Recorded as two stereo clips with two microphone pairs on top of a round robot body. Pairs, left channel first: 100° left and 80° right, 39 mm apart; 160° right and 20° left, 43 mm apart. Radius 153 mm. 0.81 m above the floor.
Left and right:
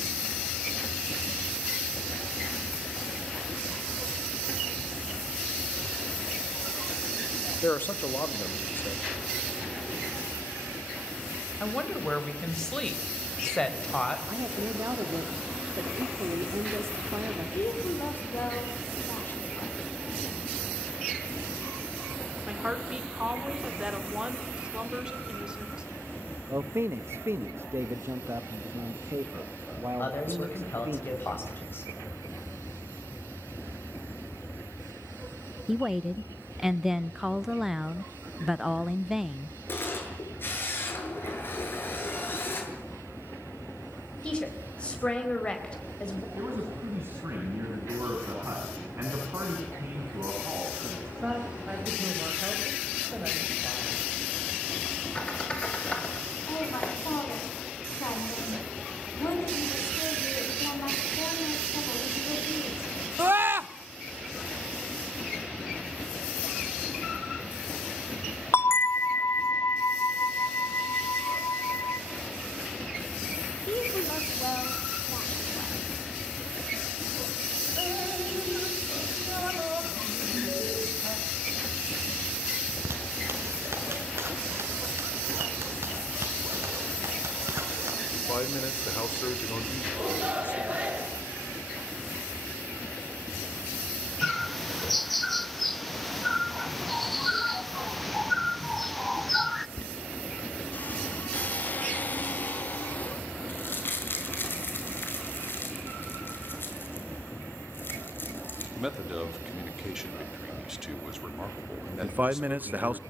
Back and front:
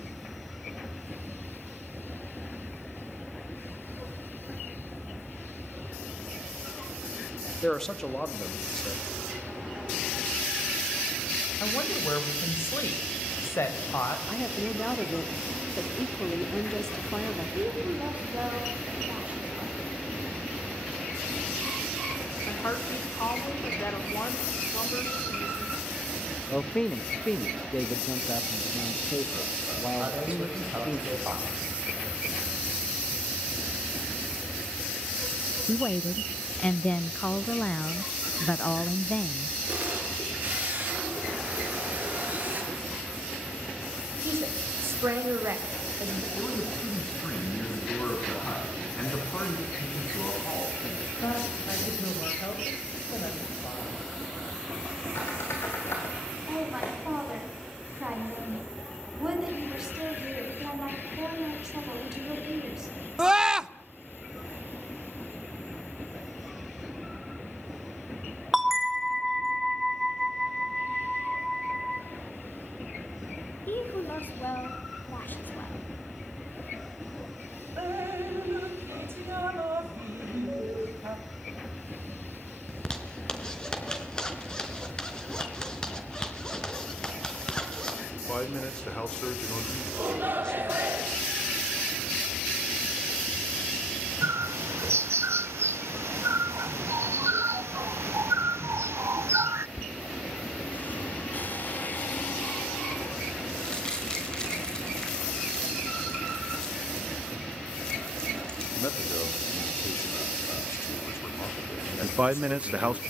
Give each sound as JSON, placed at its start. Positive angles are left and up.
{"t": 7.6, "sound": "a man speaking", "azimuth_deg": 120, "distance_m": 2.0}
{"t": 11.6, "sound": "a woman speaking", "azimuth_deg": 175, "distance_m": 4.5}
{"t": 14.3, "sound": "a woman speaking", "azimuth_deg": -85, "distance_m": 2.0}
{"t": 17.6, "sound": "a woman speaking", "azimuth_deg": 75, "distance_m": 4.0}
{"t": 22.5, "sound": "a woman speaking", "azimuth_deg": -145, "distance_m": 3.5}
{"t": 26.5, "sound": "a man speaking", "azimuth_deg": -90, "distance_m": 0.9}
{"t": 30.0, "sound": "a man speaking", "azimuth_deg": 80, "distance_m": 6.5}
{"t": 35.7, "sound": "a woman speaking", "azimuth_deg": -170, "distance_m": 0.8}
{"t": 39.7, "sound": "a camera shutter", "azimuth_deg": 75, "distance_m": 8.0}
{"t": 44.2, "sound": "a woman speaking", "azimuth_deg": 40, "distance_m": 4.0}
{"t": 46.4, "sound": "a man speaking", "azimuth_deg": -105, "distance_m": 9.0}
{"t": 51.2, "sound": "a woman speaking", "azimuth_deg": -150, "distance_m": 5.5}
{"t": 55.1, "sound": "a squeak", "azimuth_deg": 170, "distance_m": 5.5}
{"t": 56.5, "sound": "a woman speaking", "azimuth_deg": 95, "distance_m": 9.0}
{"t": 63.2, "sound": "a scream", "azimuth_deg": -50, "distance_m": 1.1}
{"t": 68.5, "sound": "a bell", "azimuth_deg": 105, "distance_m": 1.4}
{"t": 73.7, "sound": "a woman speaking", "azimuth_deg": 160, "distance_m": 3.0}
{"t": 77.8, "sound": "dripping", "azimuth_deg": 0, "distance_m": 1.7}
{"t": 80.3, "sound": "an alarm", "azimuth_deg": 85, "distance_m": 8.0}
{"t": 82.7, "sound": "a zipper", "azimuth_deg": -90, "distance_m": 3.5}
{"t": 88.1, "sound": "a man speaking", "azimuth_deg": 130, "distance_m": 3.0}
{"t": 89.9, "sound": "a shout", "azimuth_deg": -15, "distance_m": 4.5}
{"t": 94.2, "sound": "a bird", "azimuth_deg": 20, "distance_m": 0.7}
{"t": 99.8, "sound": "a squeak", "azimuth_deg": 150, "distance_m": 0.6}
{"t": 103.5, "sound": "crumpling", "azimuth_deg": 130, "distance_m": 5.5}
{"t": 108.8, "sound": "a man speaking", "azimuth_deg": -155, "distance_m": 2.5}
{"t": 112.0, "sound": "a man speaking", "azimuth_deg": -35, "distance_m": 0.9}